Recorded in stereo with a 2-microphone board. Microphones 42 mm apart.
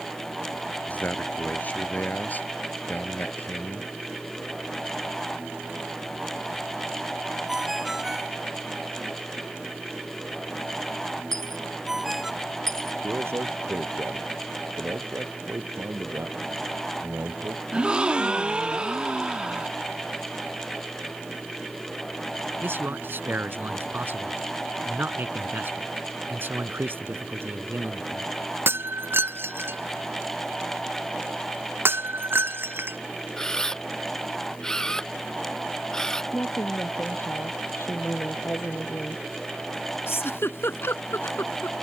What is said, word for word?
Is that a glacier, they ask, down in that canyon? Feels like Coca, but that's actually kind of that. You know, this route to spare as long as possible, and not make them desperate, and so increase the difficulty of dealing with them. Nothing, nothing, Paul. The moon cousin again.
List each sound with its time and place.
0.9 s a man speaking: 40° left (ahead or behind); by 3.9 s 50° left (ahead or behind)
7.5 s a ringtone: 5° right (ahead or behind)
11.3 s a dropped coin: 5° left (ahead or behind)
13.0 s a man speaking: 80° right
17.7 s a gasp: 25° right (ahead or behind)
22.6 s a man speaking: 55° right (ahead or behind)
28.7 s breaking glass: 60° right (ahead or behind)
33.4 s a camera shutter: 15° left (ahead or behind)
36.3 s a woman speaking: 80° left
40.1 s a giggle: 85° left